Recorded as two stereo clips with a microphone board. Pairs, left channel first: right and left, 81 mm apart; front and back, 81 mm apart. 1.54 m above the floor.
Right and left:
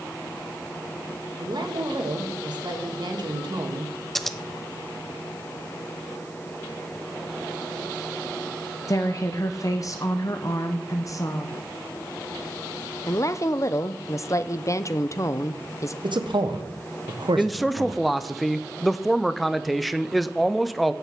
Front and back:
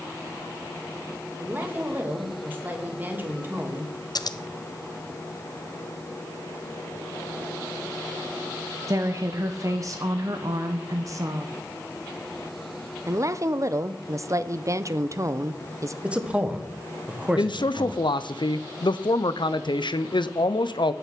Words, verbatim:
Laughing a little, or slightly bantering tone. Sarah hid her face on her arm and sobbed. And laughing a little, in a slightly bantering tone, is... It's a poem. Of course. In social philosophy, the former connotation is almost always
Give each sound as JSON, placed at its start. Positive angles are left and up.
{"t": 1.4, "sound": "a woman speaking", "azimuth_deg": 115, "distance_m": 2.0}
{"t": 4.2, "sound": "scissors", "azimuth_deg": -5, "distance_m": 0.6}
{"t": 8.9, "sound": "a woman speaking", "azimuth_deg": -135, "distance_m": 0.8}
{"t": 13.1, "sound": "a woman speaking", "azimuth_deg": -135, "distance_m": 0.6}
{"t": 16.0, "sound": "a man speaking", "azimuth_deg": 105, "distance_m": 1.3}
{"t": 17.4, "sound": "a man speaking", "azimuth_deg": 0, "distance_m": 0.6}